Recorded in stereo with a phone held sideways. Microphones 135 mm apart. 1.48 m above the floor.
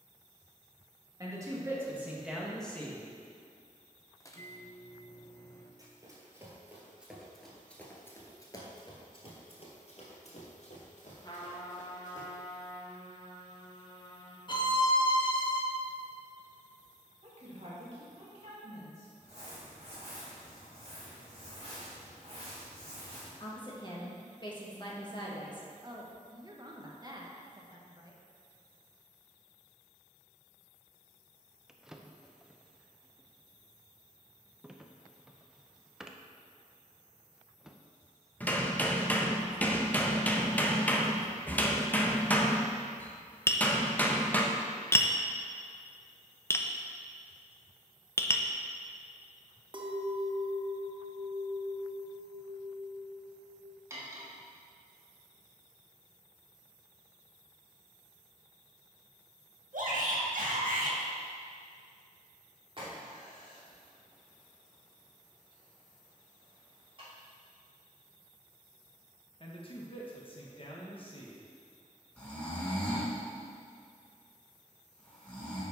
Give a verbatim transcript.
And the two bits would sink down in the sea. Opposite pin, facing slightly sideways. Oh, you're wrong about that, said Button Bright. And the two bits would sink down in the sea.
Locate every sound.
1.2 s a man speaking: 25° right (ahead or behind), 2.0 m; by 3.0 s 15° left (ahead or behind), 1.4 m
4.2 s a microwave: 25° left (ahead or behind), 0.9 m
5.8 s running footsteps: 25° right (ahead or behind), 2 m; by 12.2 s 65° left (ahead or behind), 3.5 m
11.2 s a trumpet: 30° left (ahead or behind), 1.4 m
14.5 s a violin: 35° left (ahead or behind), 1.1 m
17.2 s a woman speaking: 50° right (ahead or behind), 2.5 m
19.2 s crumpling: 50° right (ahead or behind), 2.5 m
23.4 s a woman speaking: 35° left (ahead or behind), 1.6 m
25.8 s a woman speaking: 30° right (ahead or behind), 1.2 m
31.7 s a drawer: 5° right (ahead or behind), 0.5 m
38.4 s hammering: 10° left (ahead or behind), 0.7 m
43.5 s tapping: 20° left (ahead or behind), 0.6 m
49.7 s a clink: 35° right (ahead or behind), 0.9 m
53.9 s cutlery clinking: 20° right (ahead or behind), 1.4 m
59.7 s a shout: 75° right (ahead or behind), 2 m
62.8 s a crack: 40° right (ahead or behind), 3 m
69.4 s a man speaking: 40° left (ahead or behind), 1.1 m
72.2 s snoring: 10° left (ahead or behind), 2.5 m